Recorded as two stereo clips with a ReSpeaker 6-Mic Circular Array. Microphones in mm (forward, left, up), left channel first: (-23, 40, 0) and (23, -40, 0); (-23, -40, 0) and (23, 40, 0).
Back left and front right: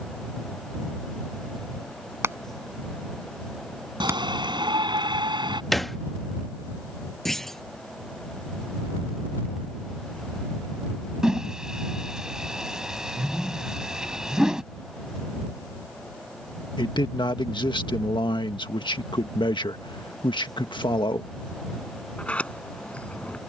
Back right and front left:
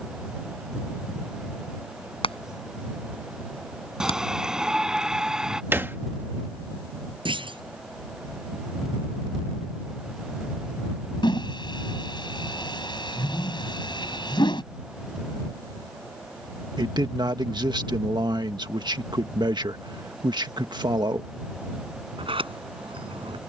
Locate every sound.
2.2 s hammering: 120° right
4.0 s a shout: 25° right
5.7 s a thud: 35° left
7.2 s a clunk: 35° left
11.2 s a whoosh: 140° right
16.8 s a man speaking: 95° left
22.2 s a sliding door: 45° left